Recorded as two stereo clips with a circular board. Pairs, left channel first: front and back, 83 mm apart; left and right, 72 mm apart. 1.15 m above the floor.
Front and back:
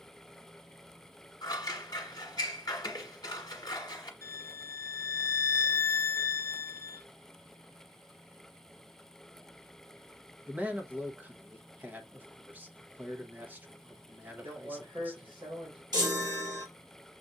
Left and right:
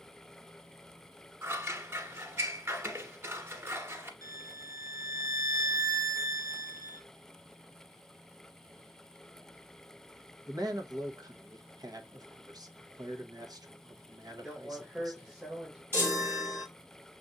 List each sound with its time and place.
1.4 s scissors: 40° right, 1.6 m
4.2 s a violin: 55° right, 0.7 m
10.5 s a man speaking: 110° right, 0.9 m
14.4 s a man speaking: 165° right, 4 m
15.9 s a chime: 145° right, 2.5 m